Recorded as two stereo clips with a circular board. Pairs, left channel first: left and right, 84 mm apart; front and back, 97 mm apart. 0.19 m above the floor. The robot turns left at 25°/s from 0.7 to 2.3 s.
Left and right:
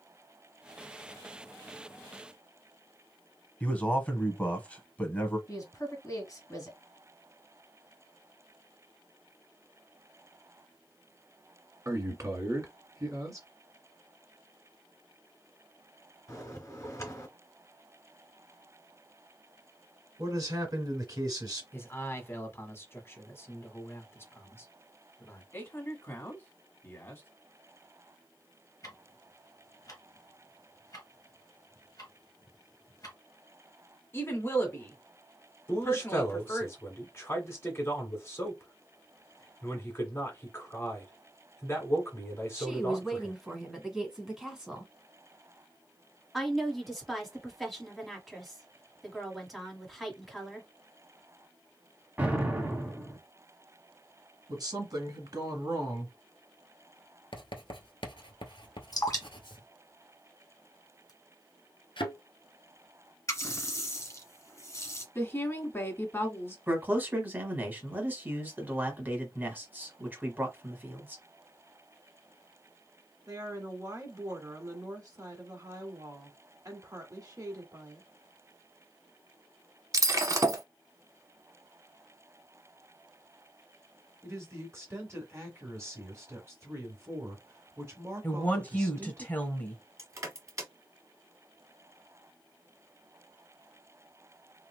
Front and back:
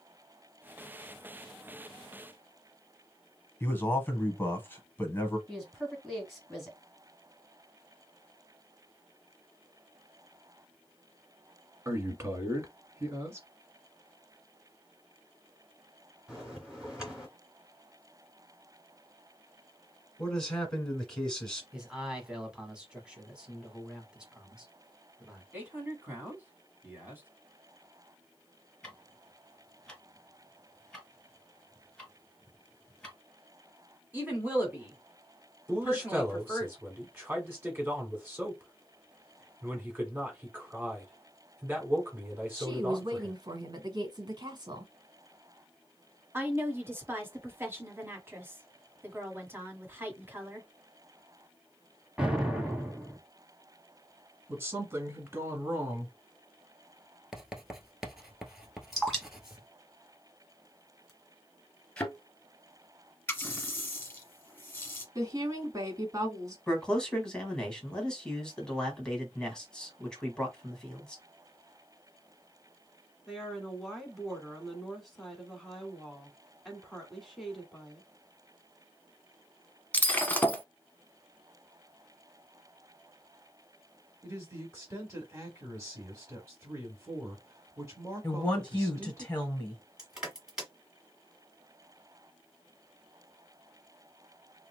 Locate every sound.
3.6 s a man speaking: 35° left, 1.1 m
5.5 s a woman speaking: 90° left, 1.9 m
11.8 s a man speaking: 125° right, 1.5 m
16.3 s a bell: 100° left, 1.7 m
20.2 s a man speaking: 80° right, 1.6 m
21.7 s a man speaking: 110° left, 1.1 m
25.5 s a man speaking: 130° left, 1.3 m
28.8 s ticking: 80° left, 2 m
34.1 s a woman speaking: 125° left, 1.8 m
35.7 s a man speaking: 130° left, 1.9 m
42.5 s a woman speaking: 170° right, 1.4 m
46.3 s a woman speaking: straight behind, 1.2 m
52.2 s an explosion: 120° right, 1.3 m
54.5 s a woman speaking: 120° right, 1.9 m
57.3 s writing: 95° left, 1.0 m
58.9 s dripping: 85° left, 1.7 m
62.0 s a thud: 80° left, 1.5 m
63.3 s a running tap: 60° left, 1.1 m
65.2 s a woman speaking: 140° left, 1.4 m
66.7 s a man speaking: 70° right, 1.3 m
73.3 s a woman speaking: 90° right, 1.5 m
79.9 s breaking glass: 65° right, 0.7 m
84.2 s a man speaking: 120° right, 2 m
88.2 s a woman speaking: 50° left, 1.1 m
90.0 s crushing: 100° right, 1.8 m